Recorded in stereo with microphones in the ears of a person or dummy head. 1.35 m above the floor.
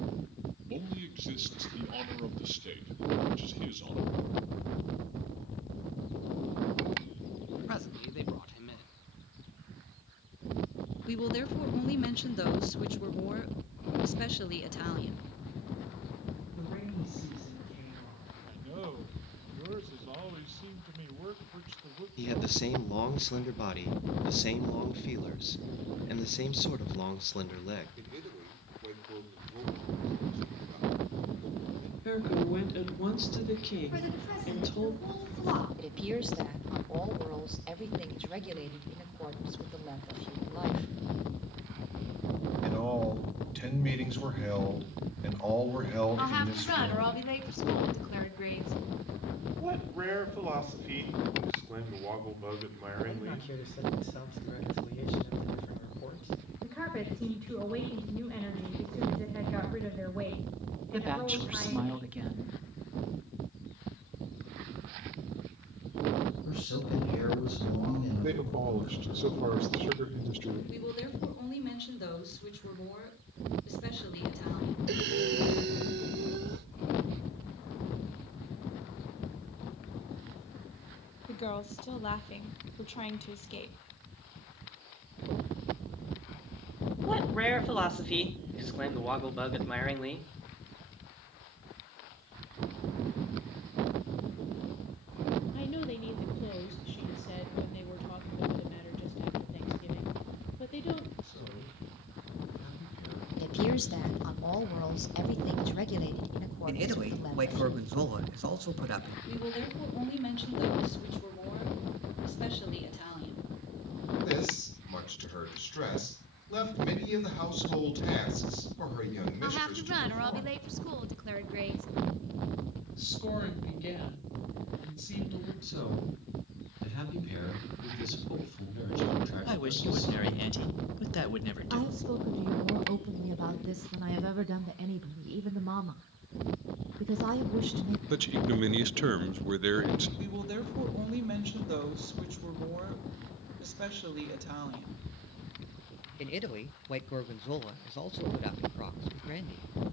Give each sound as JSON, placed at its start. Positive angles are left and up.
{"t": 0.7, "sound": "a man speaking", "side_deg": -50, "distance_m": 1.9}
{"t": 7.7, "sound": "a man speaking", "side_deg": 65, "distance_m": 1.0}
{"t": 11.1, "sound": "a woman speaking", "side_deg": 45, "distance_m": 0.6}
{"t": 16.5, "sound": "a woman speaking", "side_deg": 50, "distance_m": 5.0}
{"t": 18.4, "sound": "a man speaking", "side_deg": -35, "distance_m": 1.5}
{"t": 22.2, "sound": "a man speaking", "side_deg": 50, "distance_m": 1.1}
{"t": 28.0, "sound": "a man speaking", "side_deg": -40, "distance_m": 3.5}
{"t": 32.0, "sound": "a woman speaking", "side_deg": 45, "distance_m": 3.0}
{"t": 33.9, "sound": "a woman speaking", "side_deg": 65, "distance_m": 7.5}
{"t": 35.8, "sound": "a woman speaking", "side_deg": -5, "distance_m": 2.5}
{"t": 42.6, "sound": "a man speaking", "side_deg": -5, "distance_m": 6.0}
{"t": 46.2, "sound": "a woman speaking", "side_deg": 80, "distance_m": 2.5}
{"t": 49.6, "sound": "a man speaking", "side_deg": -20, "distance_m": 4.5}
{"t": 53.1, "sound": "a man speaking", "side_deg": 35, "distance_m": 4.0}
{"t": 56.6, "sound": "a woman speaking", "side_deg": 0, "distance_m": 5.5}
{"t": 60.9, "sound": "a woman speaking", "side_deg": -10, "distance_m": 1.9}
{"t": 66.5, "sound": "a man speaking", "side_deg": 70, "distance_m": 5.5}
{"t": 68.2, "sound": "a man speaking", "side_deg": -45, "distance_m": 2.5}
{"t": 70.7, "sound": "a woman speaking", "side_deg": 50, "distance_m": 5.0}
{"t": 74.9, "sound": "breathing", "side_deg": -60, "distance_m": 0.9}
{"t": 81.3, "sound": "a woman speaking", "side_deg": 30, "distance_m": 1.4}
{"t": 87.1, "sound": "a man speaking", "side_deg": 0, "distance_m": 2.5}
{"t": 95.5, "sound": "a woman speaking", "side_deg": 35, "distance_m": 1.1}
{"t": 101.2, "sound": "a man speaking", "side_deg": 70, "distance_m": 6.5}
{"t": 103.4, "sound": "a woman speaking", "side_deg": 65, "distance_m": 1.5}
{"t": 106.7, "sound": "a man speaking", "side_deg": -80, "distance_m": 2.5}
{"t": 109.3, "sound": "a woman speaking", "side_deg": 30, "distance_m": 4.0}
{"t": 114.2, "sound": "a man speaking", "side_deg": 55, "distance_m": 5.5}
{"t": 119.4, "sound": "a woman speaking", "side_deg": -75, "distance_m": 1.7}
{"t": 123.0, "sound": "a woman speaking", "side_deg": 40, "distance_m": 6.5}
{"t": 125.6, "sound": "a man speaking", "side_deg": 80, "distance_m": 7.5}
{"t": 129.4, "sound": "a man speaking", "side_deg": 80, "distance_m": 1.3}
{"t": 131.7, "sound": "a woman speaking", "side_deg": -70, "distance_m": 1.1}
{"t": 138.1, "sound": "a man speaking", "side_deg": -65, "distance_m": 0.8}
{"t": 140.2, "sound": "a woman speaking", "side_deg": -55, "distance_m": 3.0}
{"t": 146.2, "sound": "a man speaking", "side_deg": 30, "distance_m": 0.6}